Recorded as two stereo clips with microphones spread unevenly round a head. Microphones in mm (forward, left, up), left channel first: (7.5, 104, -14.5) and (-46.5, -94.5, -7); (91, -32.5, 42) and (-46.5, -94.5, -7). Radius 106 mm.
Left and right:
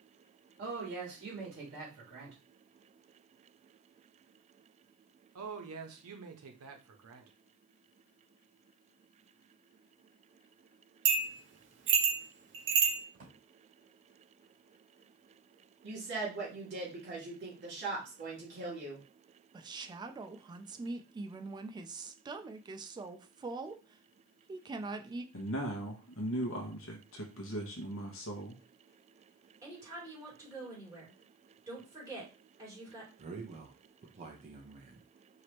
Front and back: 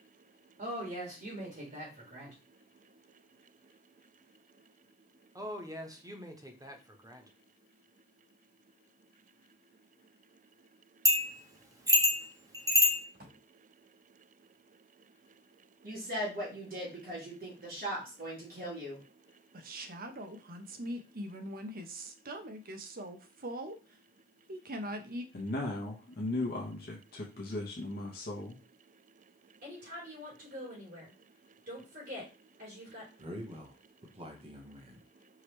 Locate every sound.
0.6 s a man speaking: 145° right, 2.0 m
5.3 s a man speaking: 100° right, 1.1 m
11.1 s a bell: 110° right, 1.0 m
13.1 s a drawer: 155° right, 3 m
15.8 s a woman speaking: 145° right, 3 m
19.5 s a woman speaking: 175° right, 0.6 m
25.3 s a man speaking: 65° left, 0.9 m
29.6 s a woman speaking: straight behind, 3 m
33.2 s a man speaking: 155° right, 0.9 m